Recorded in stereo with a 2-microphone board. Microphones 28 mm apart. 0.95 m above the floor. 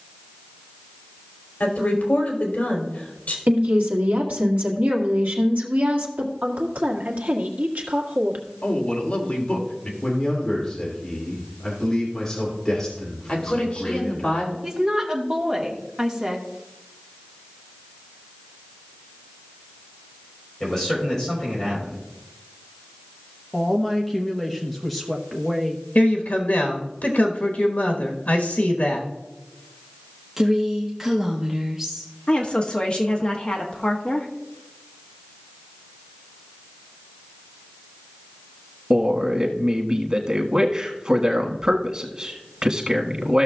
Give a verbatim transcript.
At the report of the gun, in case of the absence of near relations, we ask that Uncle Clem and Henny each caught hold. Oh, what a lovely book. When younger, said he, I believed myself destined. I put a key in the Bible. He's not a boy, I said. It was certain that something had happened. All my accumulations were swept away. Here you've come down to comfort your mother. I see that. Three kilometers. I am so sorry she has not had a partner. Or it may be that they wish, for their own purposes, to scare me away.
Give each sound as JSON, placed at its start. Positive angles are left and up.
{"t": 1.6, "sound": "a woman speaking", "side_deg": 65, "distance_m": 3.0}
{"t": 3.5, "sound": "a woman speaking", "side_deg": -70, "distance_m": 1.9}
{"t": 6.4, "sound": "a woman speaking", "side_deg": -75, "distance_m": 1.7}
{"t": 8.6, "sound": "a man speaking", "side_deg": 40, "distance_m": 2.5}
{"t": 10.0, "sound": "a man speaking", "side_deg": 20, "distance_m": 2.5}
{"t": 13.3, "sound": "a woman speaking", "side_deg": 35, "distance_m": 3.0}
{"t": 14.6, "sound": "a woman speaking", "side_deg": -20, "distance_m": 1.6}
{"t": 20.6, "sound": "a man speaking", "side_deg": 20, "distance_m": 4.0}
{"t": 23.5, "sound": "a woman speaking", "side_deg": 5, "distance_m": 1.0}
{"t": 25.9, "sound": "a man speaking", "side_deg": 70, "distance_m": 1.3}
{"t": 30.4, "sound": "a woman speaking", "side_deg": -10, "distance_m": 1.0}
{"t": 32.3, "sound": "a woman speaking", "side_deg": 40, "distance_m": 1.1}
{"t": 38.9, "sound": "a man speaking", "side_deg": -35, "distance_m": 1.3}